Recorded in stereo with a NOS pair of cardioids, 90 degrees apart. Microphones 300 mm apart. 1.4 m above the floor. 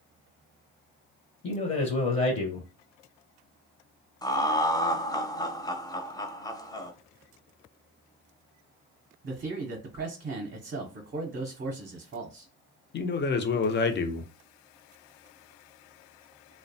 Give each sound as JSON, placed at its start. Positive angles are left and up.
{"t": 1.4, "sound": "a man speaking", "azimuth_deg": 25, "distance_m": 0.7}
{"t": 4.2, "sound": "laughter", "azimuth_deg": 15, "distance_m": 0.7}
{"t": 9.2, "sound": "a man speaking", "azimuth_deg": -35, "distance_m": 0.7}
{"t": 12.9, "sound": "a man speaking", "azimuth_deg": 35, "distance_m": 0.6}